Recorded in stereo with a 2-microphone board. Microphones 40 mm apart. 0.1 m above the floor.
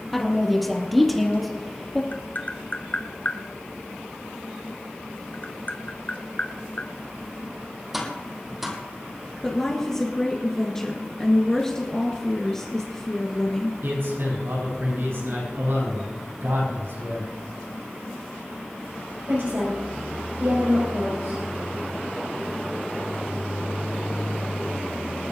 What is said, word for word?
I don't know the exact details, but But life is a great adventure, and the worst of all fears is the fear of living. The incident of Abercrombie's night alone, God knows where. twenty-seven. The animal kills.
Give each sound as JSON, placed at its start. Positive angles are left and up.
{"t": 0.1, "sound": "a woman speaking", "side_deg": 0, "distance_m": 2.5}
{"t": 2.1, "sound": "tapping", "side_deg": 45, "distance_m": 0.7}
{"t": 7.9, "sound": "tapping", "side_deg": -5, "distance_m": 2.0}
{"t": 9.4, "sound": "a woman speaking", "side_deg": 10, "distance_m": 1.5}
{"t": 13.8, "sound": "a man speaking", "side_deg": -70, "distance_m": 5.5}
{"t": 19.3, "sound": "a woman speaking", "side_deg": -70, "distance_m": 4.5}